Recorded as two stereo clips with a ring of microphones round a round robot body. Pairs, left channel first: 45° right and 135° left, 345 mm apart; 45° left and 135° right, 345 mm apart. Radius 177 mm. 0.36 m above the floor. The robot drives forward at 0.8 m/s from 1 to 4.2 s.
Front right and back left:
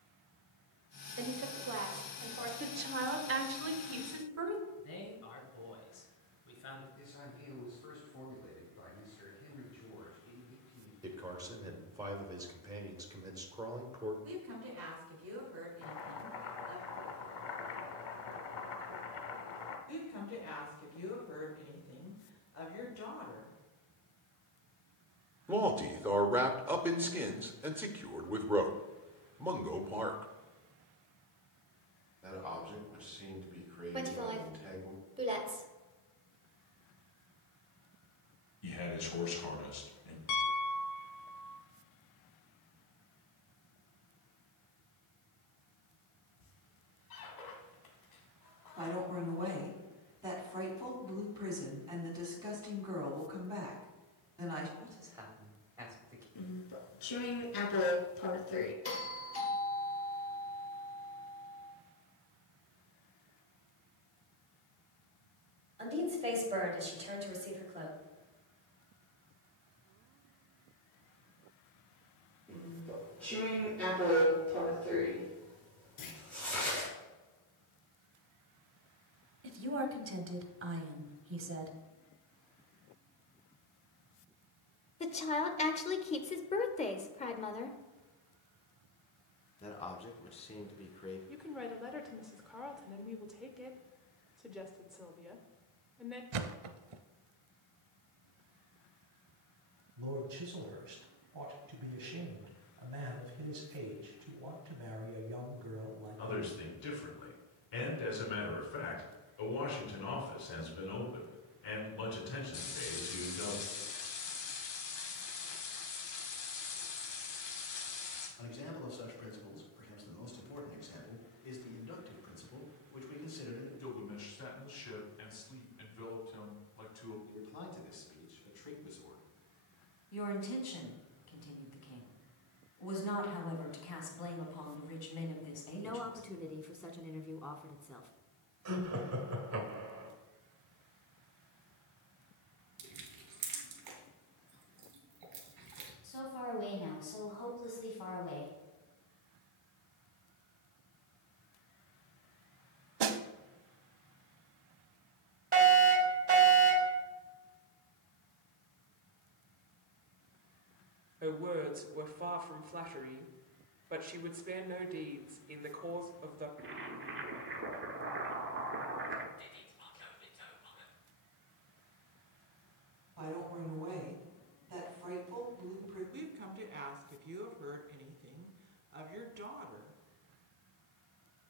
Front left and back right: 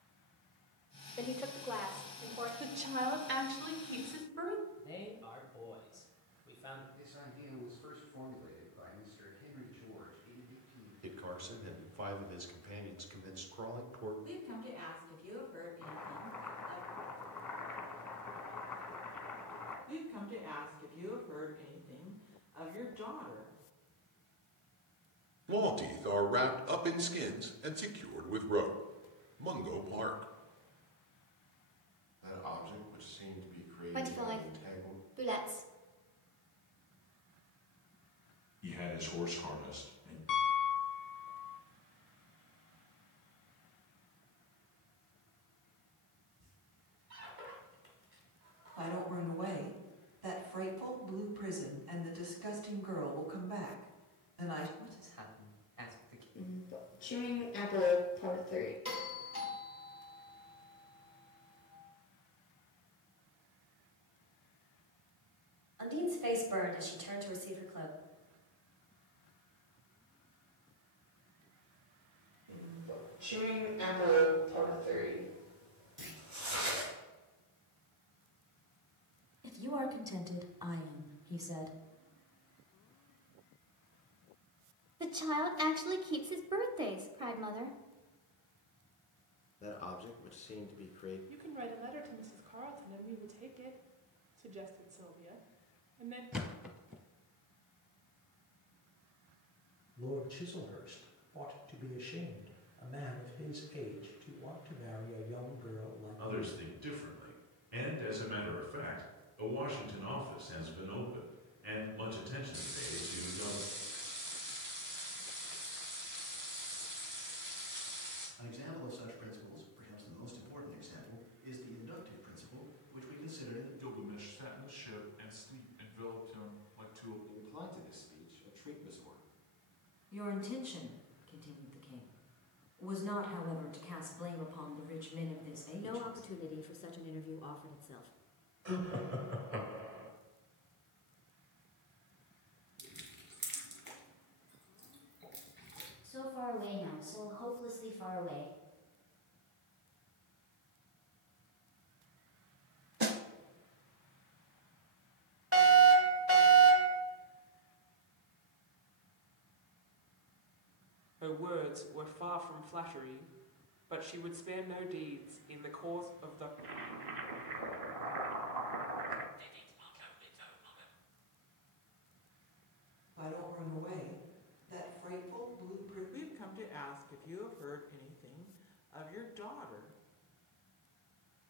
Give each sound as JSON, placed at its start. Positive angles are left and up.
{"t": 1.2, "sound": "a woman speaking", "azimuth_deg": 105, "distance_m": 1.1}
{"t": 2.6, "sound": "a woman speaking", "azimuth_deg": 165, "distance_m": 0.9}
{"t": 4.8, "sound": "a man speaking", "azimuth_deg": -35, "distance_m": 2.5}
{"t": 6.9, "sound": "a man speaking", "azimuth_deg": -90, "distance_m": 2.0}
{"t": 11.0, "sound": "a man speaking", "azimuth_deg": -150, "distance_m": 1.3}
{"t": 14.2, "sound": "a woman speaking", "azimuth_deg": -175, "distance_m": 2.0}
{"t": 15.8, "sound": "chopping", "azimuth_deg": -40, "distance_m": 1.5}
{"t": 19.9, "sound": "a woman speaking", "azimuth_deg": -50, "distance_m": 1.5}
{"t": 25.5, "sound": "a man speaking", "azimuth_deg": -145, "distance_m": 0.9}
{"t": 32.2, "sound": "a man speaking", "azimuth_deg": -140, "distance_m": 3.0}
{"t": 33.9, "sound": "a woman speaking", "azimuth_deg": -170, "distance_m": 1.2}
{"t": 38.6, "sound": "a man speaking", "azimuth_deg": -55, "distance_m": 2.5}
{"t": 40.3, "sound": "a piano", "azimuth_deg": -15, "distance_m": 0.7}
{"t": 46.4, "sound": "a squeak", "azimuth_deg": -80, "distance_m": 1.7}
{"t": 48.8, "sound": "a woman speaking", "azimuth_deg": -145, "distance_m": 3.0}
{"t": 54.8, "sound": "a man speaking", "azimuth_deg": -145, "distance_m": 2.0}
{"t": 56.4, "sound": "chewing", "azimuth_deg": -20, "distance_m": 1.3}
{"t": 58.9, "sound": "a doorbell", "azimuth_deg": -65, "distance_m": 2.5}
{"t": 65.8, "sound": "a woman speaking", "azimuth_deg": -155, "distance_m": 2.0}
{"t": 72.5, "sound": "chewing", "azimuth_deg": -130, "distance_m": 3.5}
{"t": 76.0, "sound": "a clunk", "azimuth_deg": -75, "distance_m": 2.0}
{"t": 79.4, "sound": "a woman speaking", "azimuth_deg": 150, "distance_m": 1.2}
{"t": 85.0, "sound": "a woman speaking", "azimuth_deg": -80, "distance_m": 0.8}
{"t": 89.6, "sound": "a man speaking", "azimuth_deg": 5, "distance_m": 0.8}
{"t": 91.3, "sound": "a woman speaking", "azimuth_deg": -140, "distance_m": 0.8}
{"t": 96.3, "sound": "a thud", "azimuth_deg": 140, "distance_m": 0.6}
{"t": 100.0, "sound": "a man speaking", "azimuth_deg": 155, "distance_m": 1.9}
{"t": 106.2, "sound": "a man speaking", "azimuth_deg": -70, "distance_m": 3.5}
{"t": 112.5, "sound": "frying", "azimuth_deg": -75, "distance_m": 2.0}
{"t": 118.4, "sound": "a man speaking", "azimuth_deg": -75, "distance_m": 3.5}
{"t": 123.8, "sound": "a man speaking", "azimuth_deg": -90, "distance_m": 2.5}
{"t": 127.3, "sound": "a man speaking", "azimuth_deg": -55, "distance_m": 3.0}
{"t": 130.1, "sound": "a woman speaking", "azimuth_deg": -50, "distance_m": 2.5}
{"t": 135.8, "sound": "a woman speaking", "azimuth_deg": 30, "distance_m": 0.8}
{"t": 138.7, "sound": "laughter", "azimuth_deg": 175, "distance_m": 1.6}
{"t": 142.8, "sound": "crushing", "azimuth_deg": 165, "distance_m": 2.0}
{"t": 146.0, "sound": "a woman speaking", "azimuth_deg": -40, "distance_m": 2.0}
{"t": 153.0, "sound": "a snare drum", "azimuth_deg": 160, "distance_m": 0.6}
{"t": 155.5, "sound": "a fire alarm", "azimuth_deg": -170, "distance_m": 2.5}
{"t": 161.2, "sound": "a woman speaking", "azimuth_deg": 175, "distance_m": 1.0}
{"t": 166.6, "sound": "boiling", "azimuth_deg": -165, "distance_m": 1.1}
{"t": 169.4, "sound": "whispering", "azimuth_deg": -115, "distance_m": 1.5}
{"t": 173.2, "sound": "a woman speaking", "azimuth_deg": 170, "distance_m": 3.0}
{"t": 176.1, "sound": "a woman speaking", "azimuth_deg": 120, "distance_m": 1.0}